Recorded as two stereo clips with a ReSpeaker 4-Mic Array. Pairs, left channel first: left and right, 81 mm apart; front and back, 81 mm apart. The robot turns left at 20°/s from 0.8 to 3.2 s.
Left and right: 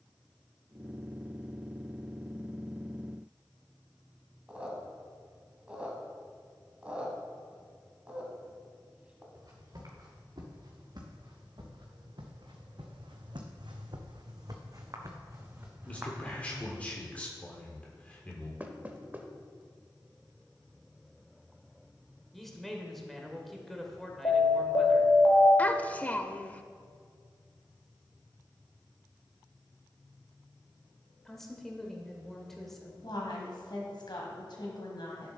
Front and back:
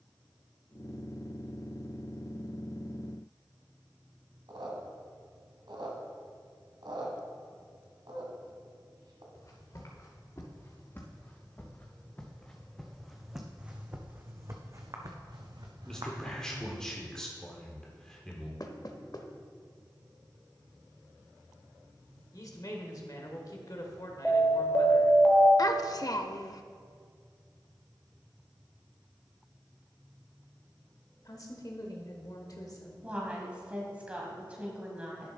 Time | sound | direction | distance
4.5 | a squeak | 165° right | 1.7 m
9.3 | footsteps | 45° right | 3 m
15.9 | a man speaking | 65° left | 1.2 m
18.6 | knocking | 25° right | 0.8 m
22.3 | a man speaking | 5° left | 1.4 m
24.2 | an alarm | 90° left | 1.3 m
25.6 | a child speaking | 25° left | 0.6 m
31.2 | a woman speaking | 5° left | 1.1 m
33.0 | a woman speaking | 105° left | 2.5 m